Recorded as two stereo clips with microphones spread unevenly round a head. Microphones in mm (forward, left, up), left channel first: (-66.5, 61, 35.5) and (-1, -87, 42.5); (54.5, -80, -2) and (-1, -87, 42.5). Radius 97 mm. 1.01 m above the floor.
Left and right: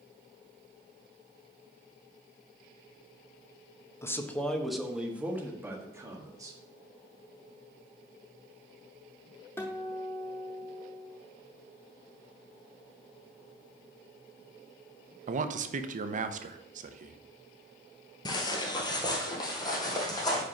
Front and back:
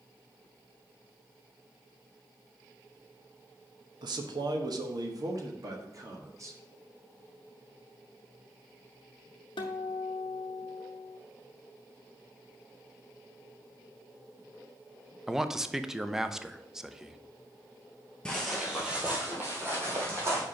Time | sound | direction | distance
4.0 | a man speaking | 175° right | 1.0 m
9.6 | a guitar | 35° left | 0.8 m
15.3 | a man speaking | 50° right | 0.7 m
18.2 | footsteps | 165° left | 1.1 m